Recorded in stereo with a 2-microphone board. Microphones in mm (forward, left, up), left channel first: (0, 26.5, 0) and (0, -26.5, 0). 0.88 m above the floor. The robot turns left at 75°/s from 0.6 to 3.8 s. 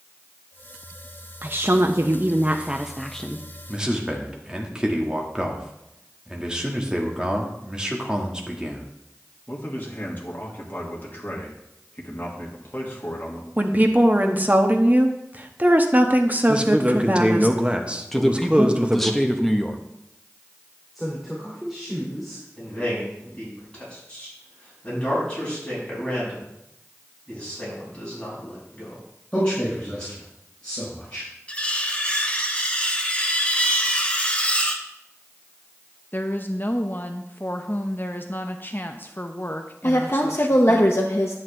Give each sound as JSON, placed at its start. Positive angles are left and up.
{"t": 1.4, "sound": "a woman speaking", "azimuth_deg": -55, "distance_m": 0.6}
{"t": 3.7, "sound": "a man speaking", "side_deg": -5, "distance_m": 1.5}
{"t": 9.5, "sound": "a man speaking", "side_deg": 35, "distance_m": 1.8}
{"t": 13.6, "sound": "a woman speaking", "side_deg": -35, "distance_m": 0.9}
{"t": 16.5, "sound": "a man speaking", "side_deg": -20, "distance_m": 1.0}
{"t": 18.1, "sound": "a man speaking", "side_deg": 5, "distance_m": 1.0}
{"t": 20.9, "sound": "a woman speaking", "side_deg": 5, "distance_m": 2.5}
{"t": 22.6, "sound": "a man speaking", "side_deg": 25, "distance_m": 6.0}
{"t": 29.3, "sound": "a man speaking", "side_deg": 20, "distance_m": 4.0}
{"t": 31.5, "sound": "cutlery clinking", "side_deg": 25, "distance_m": 0.9}
{"t": 36.1, "sound": "a woman speaking", "side_deg": 35, "distance_m": 0.6}
{"t": 39.8, "sound": "a woman speaking", "side_deg": 45, "distance_m": 0.8}